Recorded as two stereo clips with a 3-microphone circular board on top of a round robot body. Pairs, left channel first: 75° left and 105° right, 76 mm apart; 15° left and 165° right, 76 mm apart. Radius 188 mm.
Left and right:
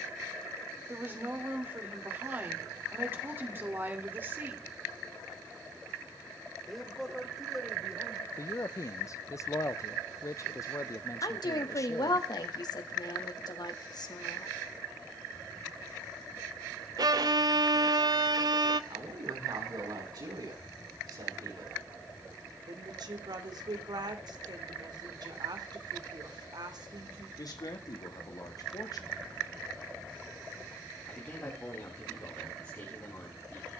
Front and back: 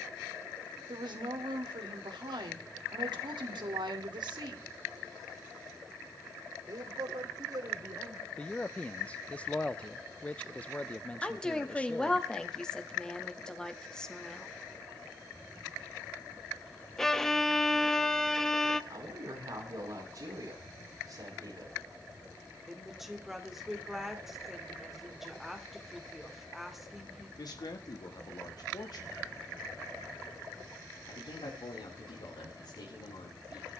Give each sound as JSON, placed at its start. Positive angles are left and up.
{"t": 0.9, "sound": "a woman speaking", "azimuth_deg": -165, "distance_m": 3.0}
{"t": 6.7, "sound": "a man speaking", "azimuth_deg": 165, "distance_m": 3.0}
{"t": 8.4, "sound": "a man speaking", "azimuth_deg": 80, "distance_m": 0.7}
{"t": 11.2, "sound": "a woman speaking", "azimuth_deg": 95, "distance_m": 2.0}
{"t": 17.0, "sound": "a violin", "azimuth_deg": -70, "distance_m": 0.6}
{"t": 18.9, "sound": "a woman speaking", "azimuth_deg": -125, "distance_m": 9.0}
{"t": 22.7, "sound": "a woman speaking", "azimuth_deg": -75, "distance_m": 2.5}
{"t": 27.4, "sound": "a man speaking", "azimuth_deg": 45, "distance_m": 2.0}
{"t": 31.1, "sound": "a man speaking", "azimuth_deg": 15, "distance_m": 8.0}